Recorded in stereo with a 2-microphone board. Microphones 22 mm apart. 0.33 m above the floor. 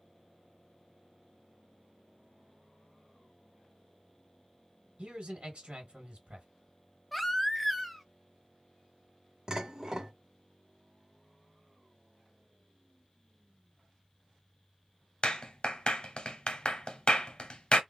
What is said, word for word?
Here is an extract from his preface.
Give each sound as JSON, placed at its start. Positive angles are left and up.
{"t": 5.0, "sound": "a man speaking", "side_deg": -45, "distance_m": 2.0}
{"t": 7.1, "sound": "a baby crying", "side_deg": 0, "distance_m": 0.7}
{"t": 9.5, "sound": "dishes clattering", "side_deg": -30, "distance_m": 1.4}
{"t": 15.2, "sound": "a clap", "side_deg": 40, "distance_m": 1.0}